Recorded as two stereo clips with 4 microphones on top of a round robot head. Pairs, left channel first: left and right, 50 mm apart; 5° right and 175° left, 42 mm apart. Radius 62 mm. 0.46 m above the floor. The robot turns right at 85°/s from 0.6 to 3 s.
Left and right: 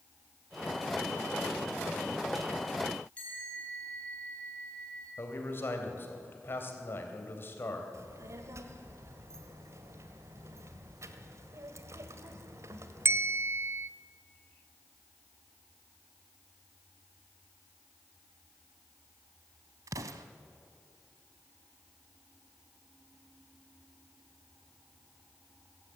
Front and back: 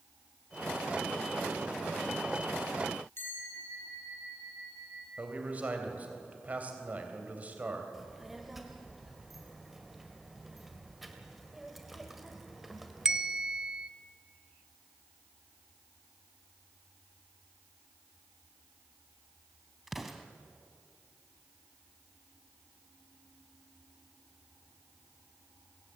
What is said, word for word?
Toby resigned himself to pass the night under the star.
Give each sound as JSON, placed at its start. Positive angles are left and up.
{"t": 3.2, "sound": "a bell", "azimuth_deg": 25, "distance_m": 4.5}
{"t": 5.2, "sound": "a man speaking", "azimuth_deg": 130, "distance_m": 3.0}
{"t": 7.9, "sound": "a child speaking", "azimuth_deg": -95, "distance_m": 2.0}
{"t": 13.1, "sound": "a bell", "azimuth_deg": -105, "distance_m": 0.7}
{"t": 19.9, "sound": "an explosion", "azimuth_deg": -95, "distance_m": 1.0}